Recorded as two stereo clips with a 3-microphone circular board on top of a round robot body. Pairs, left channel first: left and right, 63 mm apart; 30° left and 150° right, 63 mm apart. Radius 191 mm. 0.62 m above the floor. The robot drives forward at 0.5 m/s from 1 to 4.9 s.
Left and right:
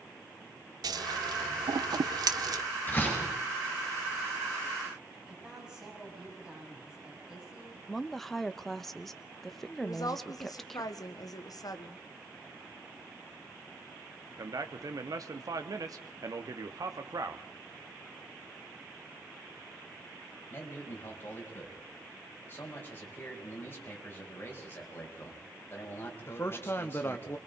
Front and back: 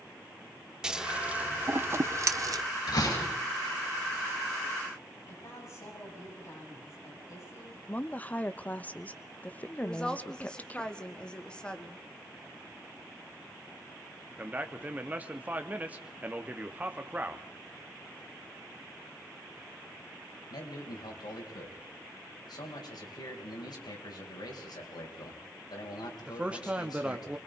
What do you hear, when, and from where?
0.8 s scissors: 70° right, 1.0 m; by 2.6 s 115° right, 1.1 m
2.9 s a door slam: 25° left, 10 m
5.3 s a woman speaking: 10° right, 7 m
7.9 s a woman speaking: 10° left, 1.2 m
9.8 s a woman speaking: 105° left, 1.6 m
14.4 s a man speaking: 85° right, 1.7 m
20.5 s a man speaking: 30° left, 4.5 m
26.3 s a man speaking: 140° left, 1.6 m